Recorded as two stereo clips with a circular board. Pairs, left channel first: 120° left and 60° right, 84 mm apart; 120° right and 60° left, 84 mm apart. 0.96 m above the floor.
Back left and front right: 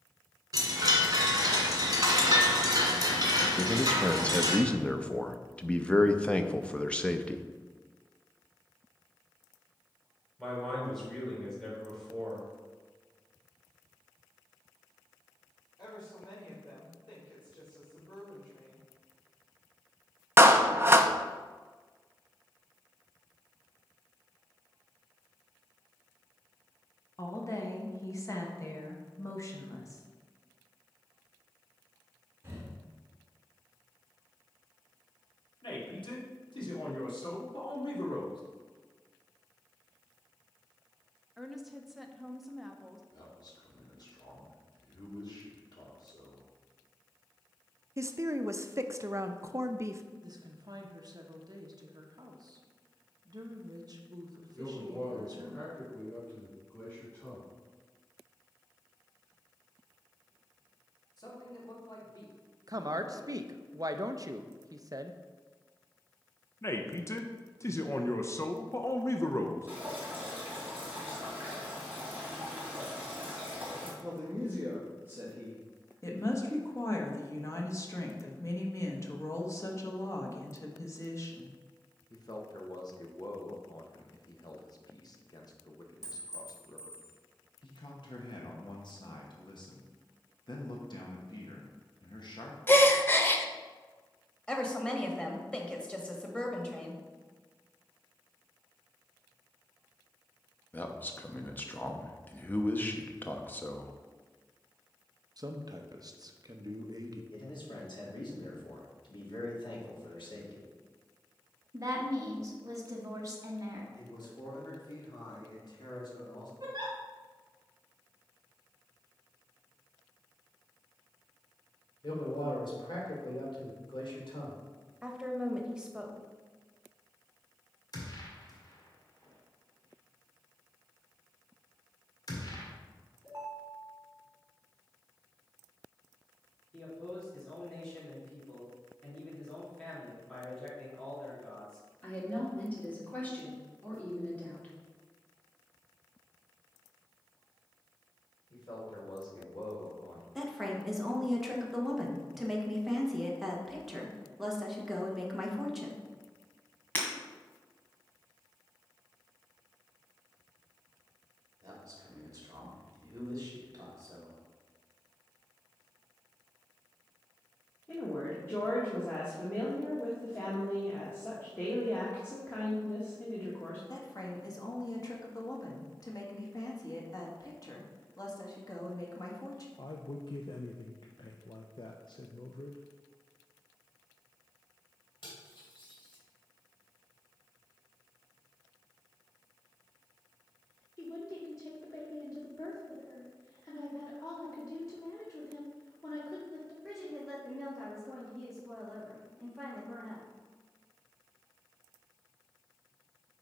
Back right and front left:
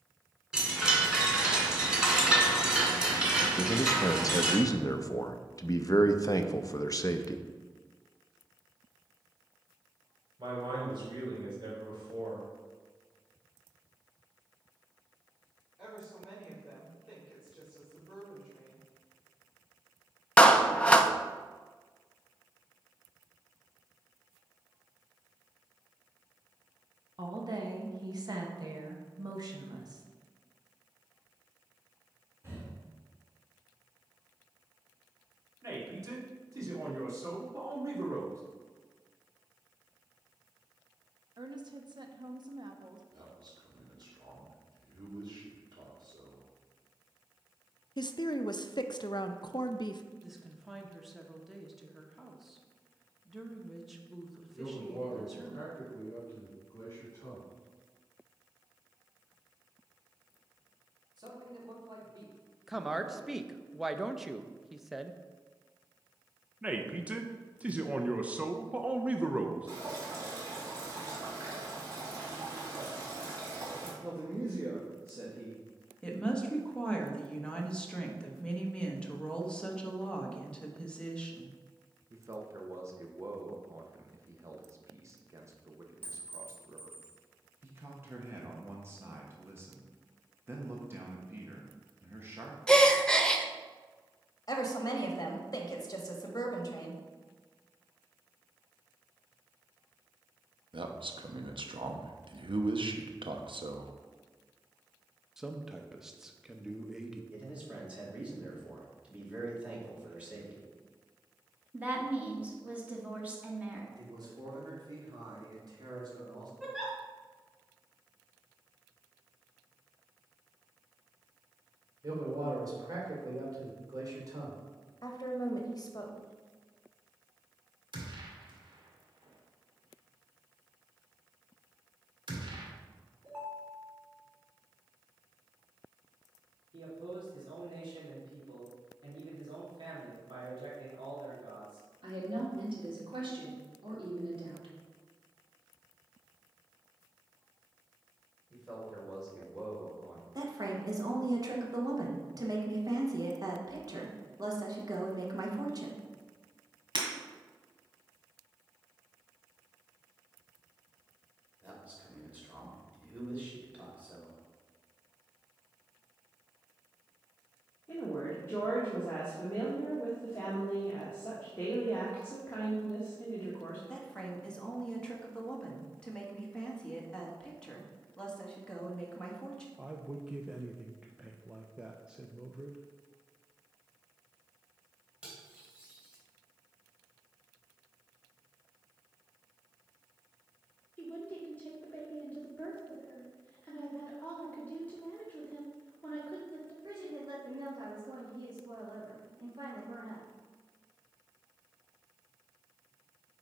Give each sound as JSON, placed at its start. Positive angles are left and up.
{"t": 0.5, "sound": "a chime", "azimuth_deg": -20, "distance_m": 1.8}
{"t": 3.6, "sound": "a man speaking", "azimuth_deg": -165, "distance_m": 0.6}
{"t": 10.4, "sound": "a man speaking", "azimuth_deg": 35, "distance_m": 3.5}
{"t": 15.8, "sound": "a woman speaking", "azimuth_deg": 140, "distance_m": 3.0}
{"t": 20.4, "sound": "a clap", "azimuth_deg": -60, "distance_m": 0.6}
{"t": 27.2, "sound": "a woman speaking", "azimuth_deg": 80, "distance_m": 1.2}
{"t": 32.4, "sound": "breathing", "azimuth_deg": 0, "distance_m": 1.8}
{"t": 35.6, "sound": "a man speaking", "azimuth_deg": 110, "distance_m": 2.0}
{"t": 41.4, "sound": "a woman speaking", "azimuth_deg": 30, "distance_m": 0.9}
{"t": 43.1, "sound": "a man speaking", "azimuth_deg": 90, "distance_m": 2.5}
{"t": 48.0, "sound": "a woman speaking", "azimuth_deg": -105, "distance_m": 0.5}
{"t": 50.2, "sound": "a woman speaking", "azimuth_deg": -30, "distance_m": 1.1}
{"t": 54.5, "sound": "a man speaking", "azimuth_deg": -175, "distance_m": 3.0}
{"t": 61.2, "sound": "a man speaking", "azimuth_deg": 90, "distance_m": 2.0}
{"t": 62.7, "sound": "a woman speaking", "azimuth_deg": -30, "distance_m": 0.5}
{"t": 66.6, "sound": "a man speaking", "azimuth_deg": 120, "distance_m": 0.6}
{"t": 69.7, "sound": "dripping", "azimuth_deg": 10, "distance_m": 3.5}
{"t": 74.0, "sound": "a man speaking", "azimuth_deg": 5, "distance_m": 1.7}
{"t": 76.0, "sound": "a woman speaking", "azimuth_deg": 165, "distance_m": 1.3}
{"t": 82.1, "sound": "a man speaking", "azimuth_deg": 105, "distance_m": 1.1}
{"t": 86.0, "sound": "a clink", "azimuth_deg": 175, "distance_m": 1.4}
{"t": 87.6, "sound": "a man speaking", "azimuth_deg": 120, "distance_m": 1.1}
{"t": 92.7, "sound": "a gasp", "azimuth_deg": 165, "distance_m": 0.7}
{"t": 94.5, "sound": "a woman speaking", "azimuth_deg": -165, "distance_m": 1.5}
{"t": 100.7, "sound": "a man speaking", "azimuth_deg": 55, "distance_m": 0.9}
{"t": 105.4, "sound": "a man speaking", "azimuth_deg": -25, "distance_m": 0.8}
{"t": 107.3, "sound": "a man speaking", "azimuth_deg": 135, "distance_m": 2.5}
{"t": 111.7, "sound": "a woman speaking", "azimuth_deg": -15, "distance_m": 1.6}
{"t": 114.0, "sound": "a man speaking", "azimuth_deg": 95, "distance_m": 2.5}
{"t": 116.6, "sound": "a giggle", "azimuth_deg": -25, "distance_m": 3.0}
{"t": 122.0, "sound": "a man speaking", "azimuth_deg": 105, "distance_m": 3.0}
{"t": 125.0, "sound": "a woman speaking", "azimuth_deg": -140, "distance_m": 1.2}
{"t": 127.9, "sound": "a gunshot", "azimuth_deg": 85, "distance_m": 1.7}
{"t": 133.2, "sound": "a ringtone", "azimuth_deg": -5, "distance_m": 3.5}
{"t": 136.7, "sound": "a man speaking", "azimuth_deg": 40, "distance_m": 2.5}
{"t": 142.0, "sound": "a woman speaking", "azimuth_deg": 50, "distance_m": 2.5}
{"t": 148.5, "sound": "a man speaking", "azimuth_deg": 145, "distance_m": 3.5}
{"t": 150.3, "sound": "a woman speaking", "azimuth_deg": 30, "distance_m": 1.4}
{"t": 156.9, "sound": "breaking glass", "azimuth_deg": 55, "distance_m": 2.0}
{"t": 161.6, "sound": "a man speaking", "azimuth_deg": -10, "distance_m": 3.0}
{"t": 167.9, "sound": "a woman speaking", "azimuth_deg": 180, "distance_m": 1.4}
{"t": 173.9, "sound": "a woman speaking", "azimuth_deg": 160, "distance_m": 1.7}
{"t": 179.8, "sound": "a man speaking", "azimuth_deg": 140, "distance_m": 0.5}
{"t": 185.2, "sound": "cutlery clinking", "azimuth_deg": 135, "distance_m": 3.0}
{"t": 191.0, "sound": "a woman speaking", "azimuth_deg": 170, "distance_m": 2.0}
{"t": 196.8, "sound": "a woman speaking", "azimuth_deg": 30, "distance_m": 1.7}